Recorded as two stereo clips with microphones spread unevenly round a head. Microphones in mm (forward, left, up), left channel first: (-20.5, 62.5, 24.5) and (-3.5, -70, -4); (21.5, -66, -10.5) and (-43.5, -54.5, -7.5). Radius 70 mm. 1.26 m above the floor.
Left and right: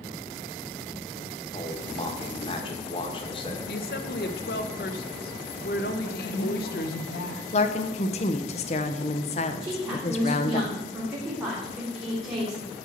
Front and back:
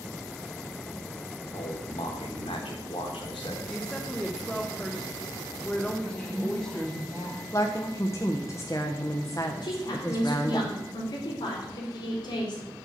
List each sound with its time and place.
1.5 s a man speaking: 40° left, 1.4 m
3.7 s a woman speaking: 75° left, 0.9 m
6.0 s a woman speaking: 100° left, 1.4 m
7.5 s a woman speaking: 50° left, 0.8 m
9.6 s a woman speaking: 15° right, 2.5 m